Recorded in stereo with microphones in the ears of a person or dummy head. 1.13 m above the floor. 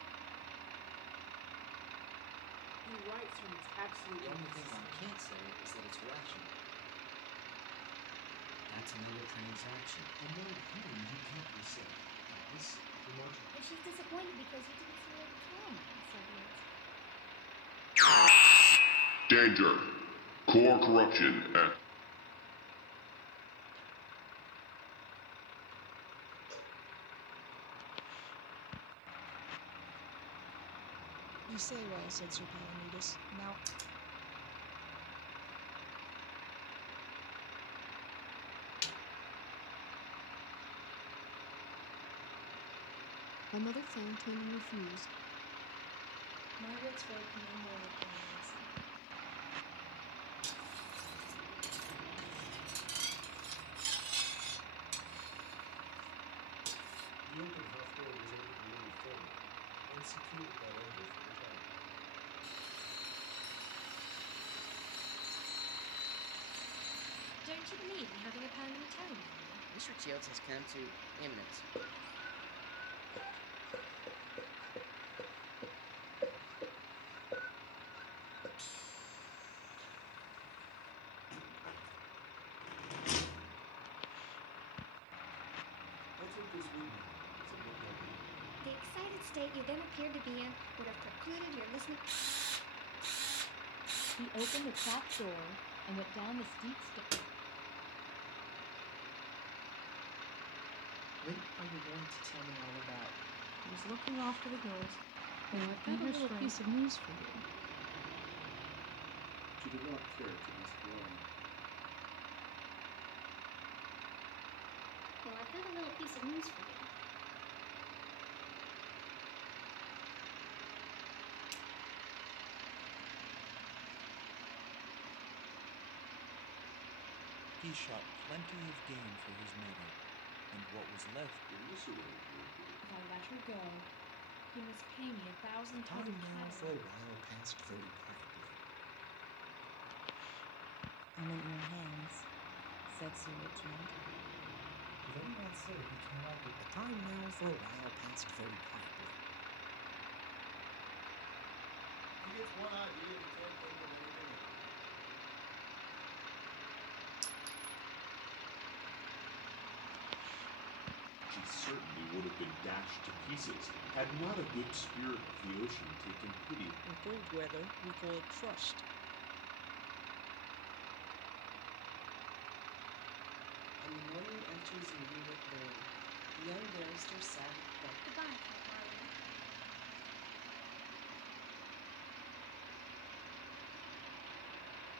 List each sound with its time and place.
2.9 s a woman speaking: 15° right (ahead or behind), 4.5 m
4.2 s a man speaking: 35° right (ahead or behind), 4 m
8.6 s a man speaking: 75° right (ahead or behind), 5 m
10.2 s a man speaking: 45° left (ahead or behind), 4 m
13.5 s a woman speaking: 10° left (ahead or behind), 1.3 m
18.0 s an alarm: 40° left (ahead or behind), 0.9 m
26.5 s a cowbell: 10° right (ahead or behind), 4 m
31.5 s a woman speaking: 30° right (ahead or behind), 0.5 m
33.6 s a finger snap: 80° right, 5 m
38.8 s a snare drum: 60° left (ahead or behind), 2.5 m
43.5 s a woman speaking: 70° left (ahead or behind), 0.5 m
46.6 s a woman speaking: 20° right (ahead or behind), 4 m
50.4 s cutlery clinking: 60° right (ahead or behind), 5.5 m
57.2 s a man speaking: 80° right, 5 m
62.4 s a bell: 25° left (ahead or behind), 3.5 m
67.4 s a woman speaking: 5° right (ahead or behind), 2 m
69.7 s a man speaking: 55° right (ahead or behind), 0.9 m
71.8 s a scream: centre (ahead or behind), 1.9 m
78.6 s a chime: centre (ahead or behind), 2.0 m
81.3 s a rattle: 40° left (ahead or behind), 0.9 m
86.2 s a man speaking: 55° right (ahead or behind), 4.5 m
88.6 s a woman speaking: 55° right (ahead or behind), 1.7 m
92.1 s a drill: 55° right (ahead or behind), 7 m
94.2 s a woman speaking: 25° left (ahead or behind), 1.3 m
97.1 s a door slam: 75° right (ahead or behind), 3.5 m
101.2 s a man speaking: 5° left (ahead or behind), 1.9 m
103.7 s a woman speaking: 5° right (ahead or behind), 1.8 m
105.5 s a woman speaking: 65° right (ahead or behind), 0.6 m
109.6 s a man speaking: 55° right (ahead or behind), 6.5 m
115.2 s a woman speaking: 10° left (ahead or behind), 3.5 m
121.5 s a finger snap: 50° right (ahead or behind), 4 m
127.6 s a man speaking: 35° right (ahead or behind), 0.7 m
131.5 s a man speaking: 50° right (ahead or behind), 7 m
132.8 s a woman speaking: 40° left (ahead or behind), 2 m
135.7 s a man speaking: 60° right (ahead or behind), 1.9 m
141.1 s a woman speaking: 10° left (ahead or behind), 1.0 m
145.1 s a man speaking: 45° right (ahead or behind), 5.5 m
146.6 s a man speaking: 85° right, 1.1 m
152.2 s a man speaking: 60° right (ahead or behind), 6 m
157.2 s a clink: 70° right (ahead or behind), 3 m
161.3 s a man speaking: 30° left (ahead or behind), 3 m
166.8 s a woman speaking: 50° right (ahead or behind), 0.5 m
173.8 s a woman speaking: 35° right (ahead or behind), 2.5 m
178.1 s a woman speaking: 60° right (ahead or behind), 2.5 m